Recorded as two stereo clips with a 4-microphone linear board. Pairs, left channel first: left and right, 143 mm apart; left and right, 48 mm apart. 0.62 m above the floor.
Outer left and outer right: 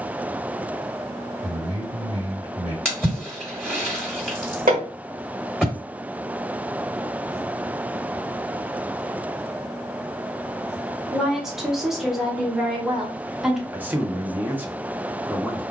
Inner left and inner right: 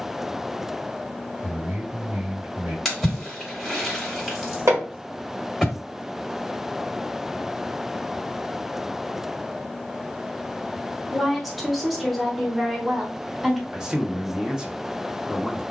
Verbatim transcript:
Wyatt's two sisters I knew very well, and... I assume there's the answer. Her money.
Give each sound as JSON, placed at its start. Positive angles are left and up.
{"t": 1.4, "sound": "a man speaking", "side_deg": -50, "distance_m": 1.3}
{"t": 2.9, "sound": "a splash", "side_deg": 0, "distance_m": 1.5}
{"t": 4.7, "sound": "hammering", "side_deg": -75, "distance_m": 1.6}
{"t": 11.1, "sound": "a woman speaking", "side_deg": -5, "distance_m": 0.9}
{"t": 13.7, "sound": "a man speaking", "side_deg": -15, "distance_m": 0.6}